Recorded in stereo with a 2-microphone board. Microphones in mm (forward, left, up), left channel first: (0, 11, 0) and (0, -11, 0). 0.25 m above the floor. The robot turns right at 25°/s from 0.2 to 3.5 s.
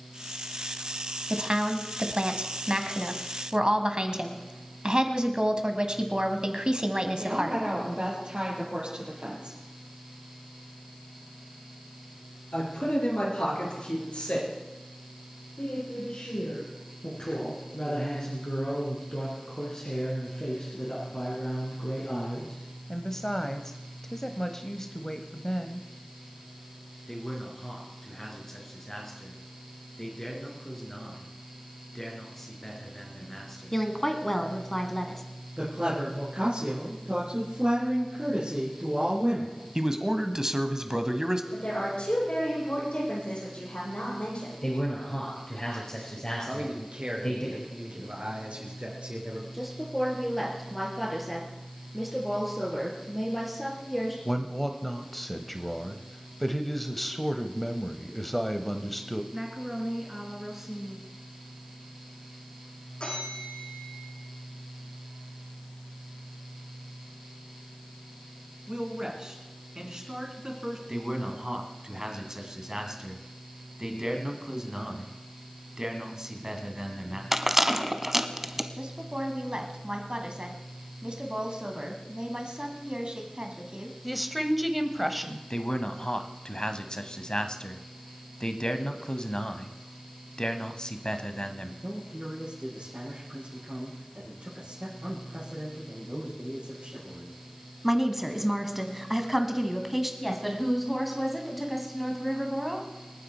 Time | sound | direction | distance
1.3 | a woman speaking | 120° right | 1.3 m
7.2 | a woman speaking | 55° right (ahead or behind) | 7 m
12.5 | a man speaking | 65° left (ahead or behind) | 5 m
15.6 | a woman speaking | 65° left (ahead or behind) | 8 m
17.0 | a man speaking | 50° left (ahead or behind) | 4 m
22.9 | a woman speaking | 25° left (ahead or behind) | 1.0 m
27.1 | a man speaking | 20° left (ahead or behind) | 4 m
33.7 | a woman speaking | 15° left (ahead or behind) | 1.9 m
35.6 | a man speaking | 65° right (ahead or behind) | 4.5 m
39.8 | a man speaking | 25° right (ahead or behind) | 1.3 m
41.5 | a woman speaking | 65° left (ahead or behind) | 10 m
44.6 | a man speaking | 30° left (ahead or behind) | 5 m
46.5 | a man speaking | 65° right (ahead or behind) | 5 m
49.5 | a woman speaking | centre (ahead or behind) | 4.5 m
54.2 | a man speaking | 10° left (ahead or behind) | 0.9 m
59.3 | a woman speaking | 20° right (ahead or behind) | 3.5 m
63.0 | a bell | 60° left (ahead or behind) | 8.5 m
68.7 | a man speaking | 35° right (ahead or behind) | 3 m
70.9 | a man speaking | 25° right (ahead or behind) | 2.5 m
77.3 | a rattle | 15° right (ahead or behind) | 0.8 m
78.7 | a woman speaking | 45° right (ahead or behind) | 2.0 m
84.0 | a woman speaking | centre (ahead or behind) | 1.1 m
85.5 | a man speaking | 40° left (ahead or behind) | 1.2 m
91.8 | a man speaking | 65° right (ahead or behind) | 7 m
97.8 | a woman speaking | 10° right (ahead or behind) | 1.6 m
100.2 | a woman speaking | centre (ahead or behind) | 2 m